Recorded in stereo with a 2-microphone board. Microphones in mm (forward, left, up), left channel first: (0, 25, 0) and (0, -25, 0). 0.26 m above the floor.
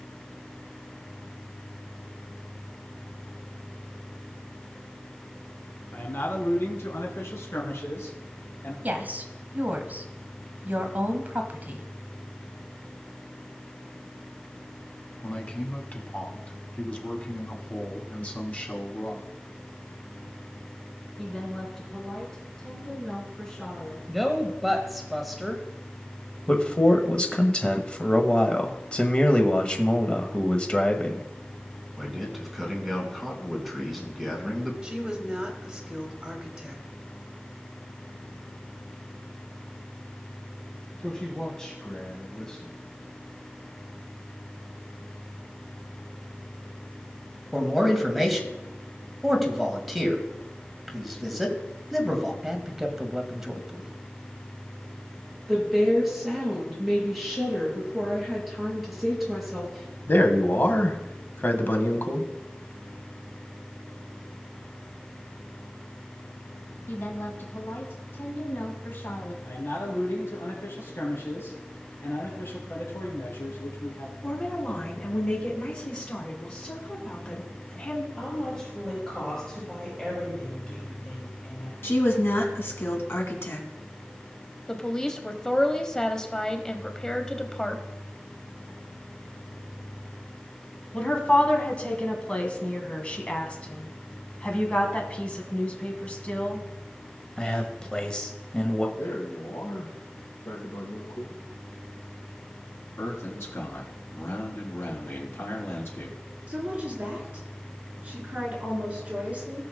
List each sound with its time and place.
5.9 s a man speaking: 40° left (ahead or behind), 2 m; by 8.7 s 60° left (ahead or behind), 3.5 m
8.8 s a woman speaking: 35° right (ahead or behind), 1.4 m
15.2 s a man speaking: 30° left (ahead or behind), 2.0 m
21.2 s a woman speaking: 10° left (ahead or behind), 3 m
24.1 s a woman speaking: centre (ahead or behind), 1.1 m
26.5 s a man speaking: 20° left (ahead or behind), 0.9 m
32.0 s a man speaking: centre (ahead or behind), 3 m
34.8 s a woman speaking: 15° right (ahead or behind), 1.3 m
41.0 s a man speaking: 15° left (ahead or behind), 1.6 m
47.5 s a man speaking: centre (ahead or behind), 1.8 m
52.4 s a man speaking: 5° right (ahead or behind), 1.2 m
55.5 s a woman speaking: 5° right (ahead or behind), 5 m
60.1 s a man speaking: 45° left (ahead or behind), 1.3 m
66.9 s a woman speaking: 50° left (ahead or behind), 1.7 m
69.4 s a man speaking: 60° left (ahead or behind), 4 m
74.2 s a woman speaking: 30° left (ahead or behind), 2.5 m
78.2 s a woman speaking: 10° left (ahead or behind), 6 m
81.8 s a woman speaking: 55° left (ahead or behind), 2.5 m
84.7 s a woman speaking: 15° left (ahead or behind), 1.2 m
90.9 s a woman speaking: 25° left (ahead or behind), 2 m
97.4 s a man speaking: 20° left (ahead or behind), 1.0 m
99.0 s a man speaking: 75° left (ahead or behind), 4.5 m
103.0 s a man speaking: 55° left (ahead or behind), 3.5 m
106.5 s a woman speaking: 30° right (ahead or behind), 3.5 m